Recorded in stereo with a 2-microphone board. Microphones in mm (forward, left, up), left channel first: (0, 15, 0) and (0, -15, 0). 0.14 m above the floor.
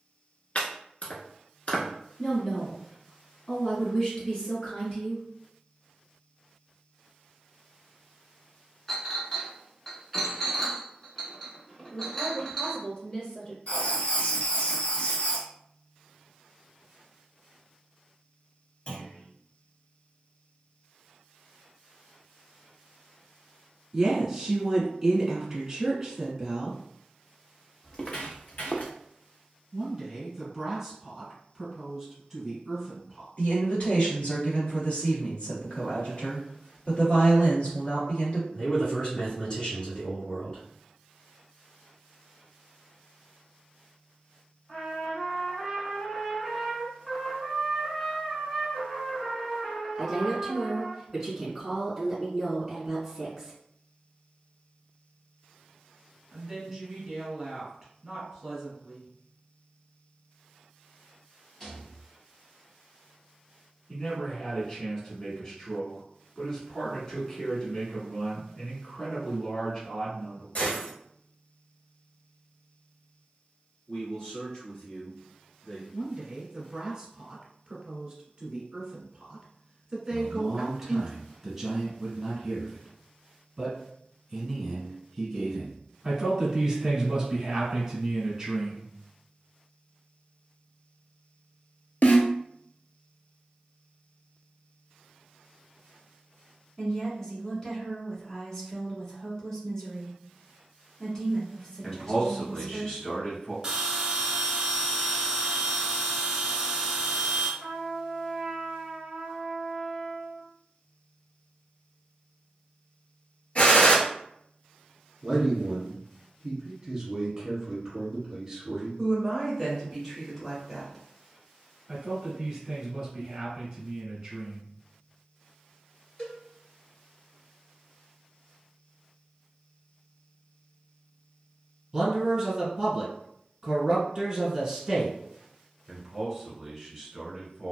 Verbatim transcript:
No, no. Oh, I would wish to be so kind to you. It was hardly possible to miss such a... Yes, she went in after church, said Belle. One day, the brass pot proposed to the earthen pot. The invitations are given for this evening, said the coadjutor, but the violins will not begin to... They were the first mathematicians of the old world. I dine out tomorrow, but you can call and let me know at about six. And then Jimmie Dale laughed, not pleasantly. He never had a chance to make a stroke, but his partner took care to make him run an incredibly large odd number. We will search with you. They... One day, the brass pot proposed to the earthen pot that they go out. For a long time, the giant would not hear of it, but in the end, he gave in. I felt that these things must be happening to me in a dream. And yet, as he looked at her with eyes filled with hopeless misery, a demon of suggestion. Impulsively, she started for. Lighting one, he picked his way carefully toward the place where he... Who am I, then, to be treated like that? I felt that these things must be happening to me in a dream. Plunderers of the public, corrupters of the state. Impulsively, she started for...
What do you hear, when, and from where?
0.6 s chopping: 50° left (ahead or behind), 0.7 m
2.2 s a woman speaking: 30° left (ahead or behind), 1.5 m
8.9 s a clink: 10° left (ahead or behind), 0.7 m
11.9 s a woman speaking: 30° left (ahead or behind), 1.8 m
13.7 s writing: 55° left (ahead or behind), 0.6 m
18.9 s a clunk: 35° left (ahead or behind), 1.8 m
23.9 s a woman speaking: 20° right (ahead or behind), 1.1 m
27.8 s footsteps: 20° left (ahead or behind), 0.8 m; by 28.9 s 60° left (ahead or behind), 0.8 m
29.7 s a woman speaking: 5° right (ahead or behind), 1.5 m
33.4 s a woman speaking: 45° left (ahead or behind), 1.7 m
38.5 s a man speaking: 25° left (ahead or behind), 1.9 m
44.7 s a trumpet: 10° left (ahead or behind), 0.7 m
50.0 s a woman speaking: 10° right (ahead or behind), 1.6 m
56.3 s a woman speaking: 10° right (ahead or behind), 1.2 m
61.6 s a rattle: 10° left (ahead or behind), 1.6 m
63.9 s a man speaking: 20° left (ahead or behind), 1.1 m
70.5 s a gunshot: 50° left (ahead or behind), 0.9 m
73.9 s a man speaking: 25° left (ahead or behind), 1.5 m
75.9 s a woman speaking: 25° right (ahead or behind), 1.2 m
80.1 s a man speaking: 15° right (ahead or behind), 1.5 m
86.0 s a man speaking: 20° right (ahead or behind), 1.1 m
92.0 s a snare drum: 70° left (ahead or behind), 0.5 m
96.8 s a woman speaking: 20° left (ahead or behind), 1.2 m
101.8 s a man speaking: 30° left (ahead or behind), 1.3 m
103.6 s a bell: 25° right (ahead or behind), 1.1 m
107.6 s a trumpet: 30° right (ahead or behind), 0.6 m
113.5 s a gunshot: 45° left (ahead or behind), 0.7 m
115.2 s a man speaking: 15° right (ahead or behind), 1.6 m
119.0 s a woman speaking: 5° right (ahead or behind), 1.2 m
121.9 s a man speaking: 20° right (ahead or behind), 1.0 m
126.2 s a cowbell: 30° left (ahead or behind), 1.1 m
131.9 s a man speaking: 5° right (ahead or behind), 1.4 m
135.9 s a man speaking: 5° left (ahead or behind), 1.1 m